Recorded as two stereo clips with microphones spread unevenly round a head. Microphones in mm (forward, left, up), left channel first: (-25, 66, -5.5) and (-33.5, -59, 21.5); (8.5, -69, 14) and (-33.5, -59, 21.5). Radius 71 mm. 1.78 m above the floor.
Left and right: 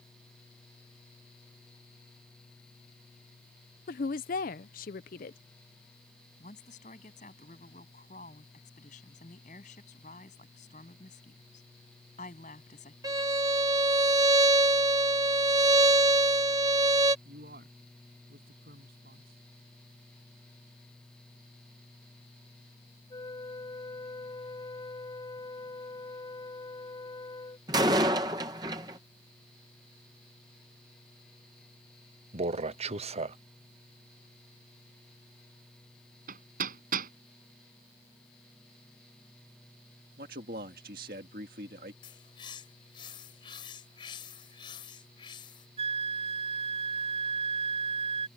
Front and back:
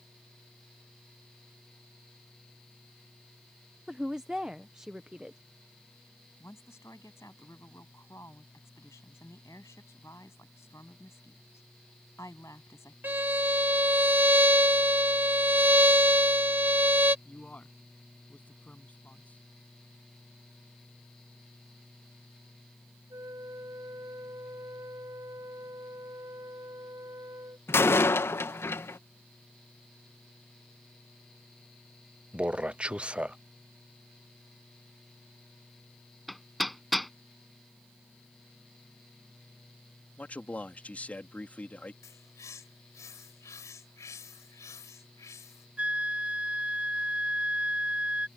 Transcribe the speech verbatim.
But who is there? She repeated. Once the story gets out, the river will crawl with expeditions, and the airships rise like a storm of mosquitoes. I laughed as I... You are, was the firm response. Borrachuza. Much obliged, he said briefly to Ike.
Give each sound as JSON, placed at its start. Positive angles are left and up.
{"t": 3.9, "sound": "a woman speaking", "azimuth_deg": 90}
{"t": 6.4, "sound": "a woman speaking", "azimuth_deg": 40}
{"t": 13.0, "sound": "a violin", "azimuth_deg": -155}
{"t": 17.2, "sound": "a man speaking", "azimuth_deg": -70}
{"t": 23.1, "sound": "a flute", "azimuth_deg": 150}
{"t": 27.7, "sound": "a door slam", "azimuth_deg": -35}
{"t": 32.3, "sound": "a man speaking", "azimuth_deg": -130}
{"t": 36.3, "sound": "hammering", "azimuth_deg": -105}
{"t": 40.2, "sound": "a man speaking", "azimuth_deg": -70}
{"t": 42.0, "sound": "a bird", "azimuth_deg": 25}
{"t": 45.8, "sound": "a flute", "azimuth_deg": -135}